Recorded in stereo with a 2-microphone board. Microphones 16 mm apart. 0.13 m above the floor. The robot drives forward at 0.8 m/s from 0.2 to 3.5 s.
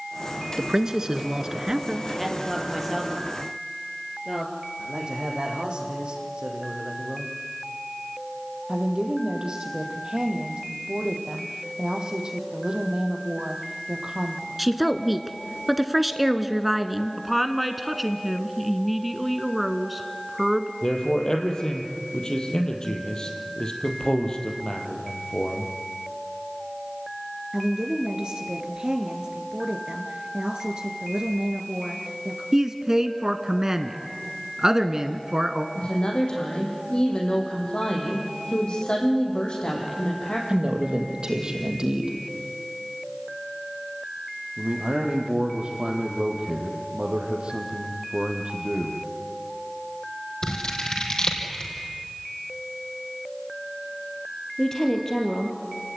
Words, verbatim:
The princess has lost a hamper. I have to talk to myself. Well, I'd like to have that horse of his, serving Lord of Underworld. Having given notice to their companions and boarded them, they also took the little man of war, their convoy. She felt weak, but the fresh air was reviving. Upon my touching him, he immediately arose, purred. Therefore everything which is in a genus is composed of matter and form. Having given notice to their companions, they boarded them, and also took the little man of war, their convoy. He is paid for commanding, other men for... Oh. At another time, even though complying, he would suddenly burst out in a apparent note of invitation indeed. When the ironing board was finally located, Mother had something for him to do. Lieutenant General,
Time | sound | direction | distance
0.6 | a man speaking | 40° right (ahead or behind) | 1.6 m
2.1 | a woman speaking | 10° right (ahead or behind) | 4.5 m
4.8 | a man speaking | 60° right (ahead or behind) | 5.5 m
8.7 | a woman speaking | 50° right (ahead or behind) | 4 m
14.6 | a woman speaking | 5° right (ahead or behind) | 1.3 m
17.2 | a woman speaking | 5° right (ahead or behind) | 1.3 m
20.8 | a man speaking | 40° left (ahead or behind) | 3.5 m
27.5 | a woman speaking | 55° right (ahead or behind) | 2.5 m
32.5 | a man speaking | 30° right (ahead or behind) | 1.2 m
35.8 | a woman speaking | 55° left (ahead or behind) | 7 m
40.5 | a woman speaking | 45° right (ahead or behind) | 4 m
44.6 | a man speaking | 75° right (ahead or behind) | 4.5 m
50.4 | scissors | 45° left (ahead or behind) | 3.5 m
54.6 | a woman speaking | 25° left (ahead or behind) | 3 m